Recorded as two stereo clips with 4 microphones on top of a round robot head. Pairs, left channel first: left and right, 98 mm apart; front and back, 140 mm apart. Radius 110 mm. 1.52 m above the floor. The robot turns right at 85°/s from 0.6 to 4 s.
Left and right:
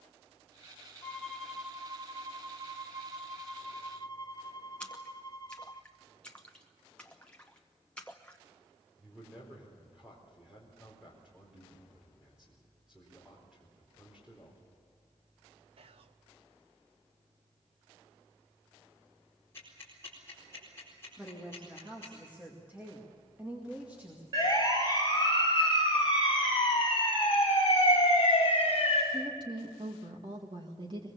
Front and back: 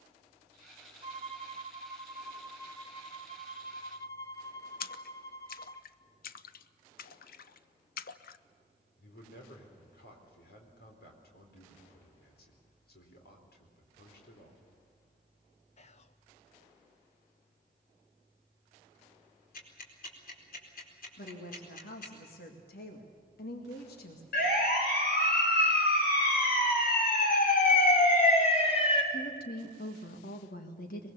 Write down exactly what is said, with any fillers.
He would never have been caught if he hadn't found that tawdry needle in Nancy, so he ought to have furnished it all. But he went to the house of a certain tailor, and engaged him. He looked me over all the while they did it.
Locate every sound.
1.0 s a violin: 155° left, 0.9 m; by 5.8 s 50° left, 0.9 m
4.8 s a splash: 5° left, 0.6 m
9.0 s a man speaking: 5° right, 4.5 m
15.8 s whispering: 50° right, 0.9 m
19.5 s ticking: 15° left, 4.5 m
21.2 s a woman speaking: 10° right, 2.5 m
24.3 s a siren: 30° right, 6.5 m; by 29.0 s 50° left, 5 m
29.1 s a woman speaking: 35° right, 1.8 m